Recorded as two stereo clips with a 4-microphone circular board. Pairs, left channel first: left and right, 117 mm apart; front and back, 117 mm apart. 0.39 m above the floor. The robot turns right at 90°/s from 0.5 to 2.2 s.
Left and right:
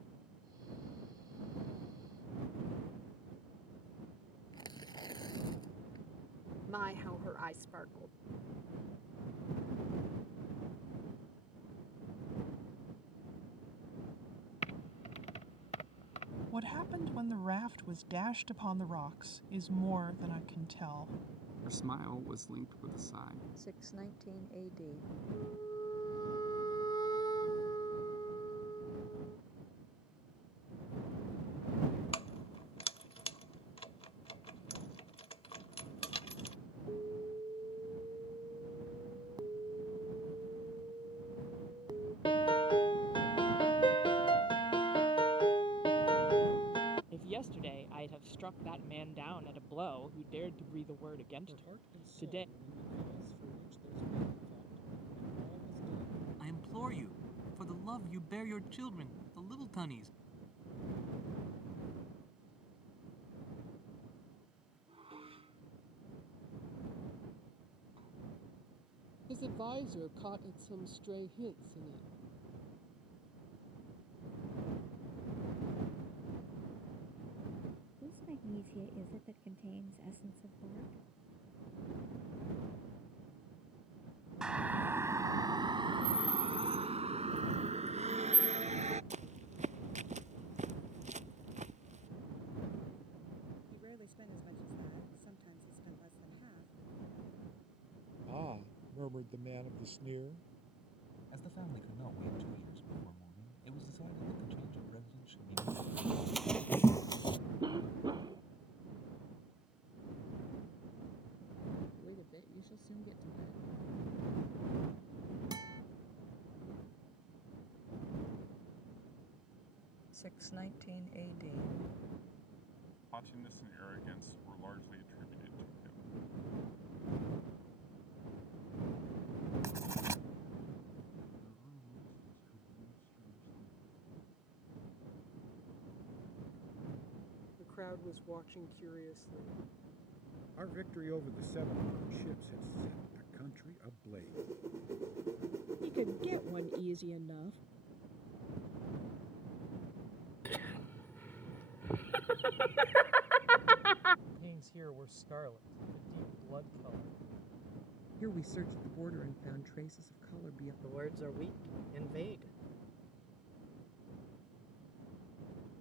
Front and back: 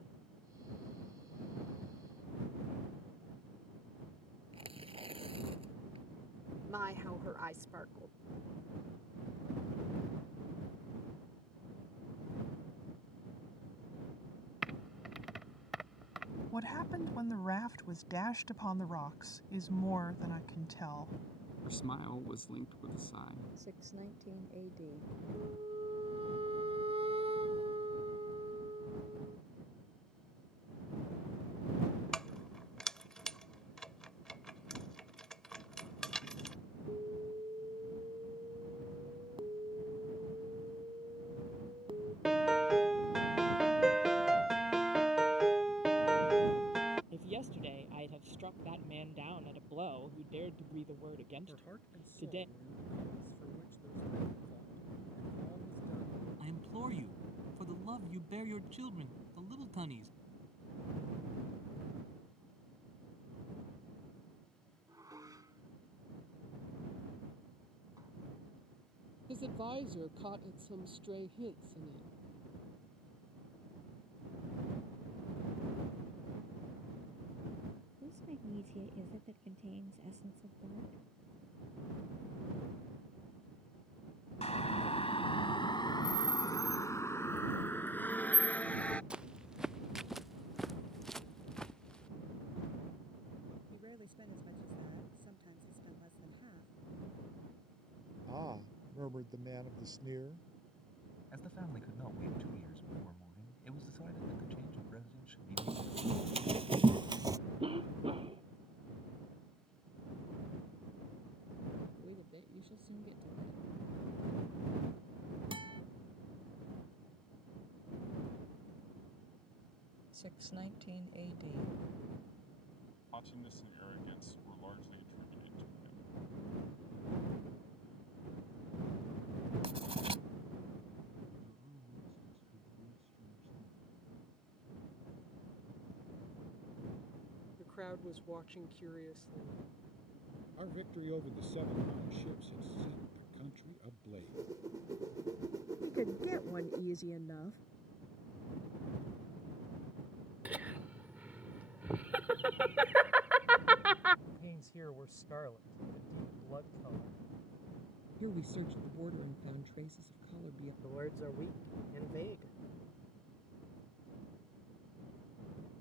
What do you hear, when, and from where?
4.5 s tearing paper: 145° left
6.7 s a woman speaking: 140° right
14.6 s typing on a keyboard: 90° left
16.5 s a woman speaking: 55° right
21.6 s a man speaking: 35° right
23.6 s a woman speaking: 175° left
25.3 s a flute: 145° left
32.1 s keys jangling: 85° left
36.9 s an alarm: 140° right
42.2 s a piano: 95° left
47.1 s a woman speaking: 175° left
51.5 s a man speaking: 70° right
56.4 s a man speaking: 175° left
64.9 s dishes clattering: 120° right
69.3 s a woman speaking: 140° right
78.0 s a woman speaking: 165° right
84.4 s a siren: 5° right; by 89.0 s 80° right
89.1 s footsteps: 100° right; by 92.1 s 80° right
93.7 s a woman speaking: 135° right
98.3 s a man speaking: 125° right
101.3 s a man speaking: 80° left
105.6 s running footsteps: 155° right; by 107.4 s 125° left
107.6 s a cough: 140° right
112.0 s a woman speaking: 145° left
115.5 s a guitar: 140° right
120.1 s a woman speaking: 155° left
123.1 s a man speaking: 20° left
129.6 s writing: 155° right
131.4 s a man speaking: 165° left
137.6 s a woman speaking: 75° left
140.6 s a man speaking: 155° right
144.2 s a whoosh: 140° right
145.8 s a woman speaking: 60° right
150.4 s laughter: 130° left
154.3 s a man speaking: 50° right
158.2 s a woman speaking: 150° left
160.8 s a man speaking: 5° left